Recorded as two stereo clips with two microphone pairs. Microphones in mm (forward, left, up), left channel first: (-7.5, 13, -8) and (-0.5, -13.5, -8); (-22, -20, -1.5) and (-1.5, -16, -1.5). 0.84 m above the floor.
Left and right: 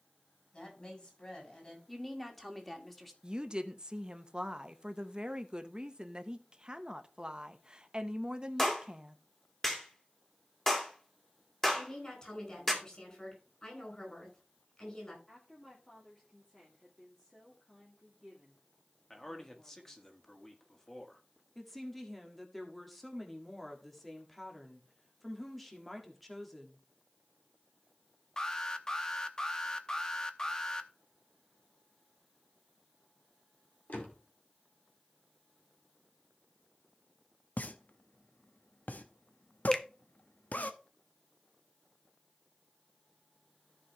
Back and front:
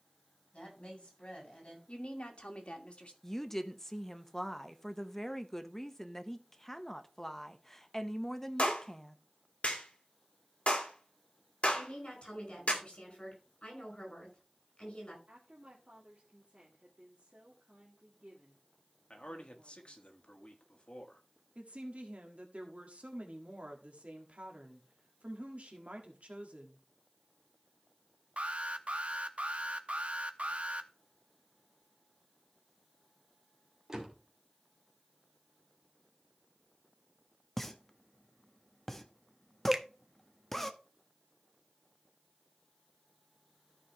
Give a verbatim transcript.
That may spread, and in... You need not tell me that, Mister S You didn't see him fly for the very good reason that he cannot fly any more than you can. You need not tell me that, Mister Sanford. I know her worth. And he left. After my father's consent had been so kindly given. I already had six of them per week before. It seemed to him that there were so many more of the same pattern, from whom she might have chosen.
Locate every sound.
0.5 s a woman speaking: 155° left, 6.5 m
1.9 s a woman speaking: 175° right, 1.8 m
3.2 s a woman speaking: 110° right, 0.8 m
8.6 s a clap: 175° left, 2 m
11.7 s a woman speaking: 165° left, 5 m
15.3 s a woman speaking: 25° left, 2 m
19.1 s a man speaking: 175° left, 1.6 m
21.6 s a woman speaking: 15° left, 1.6 m
28.4 s an alarm: 35° left, 0.7 m
33.9 s a door slam: 80° left, 2.0 m
37.6 s a pop: 120° left, 0.8 m
39.7 s a finger snap: 60° left, 0.6 m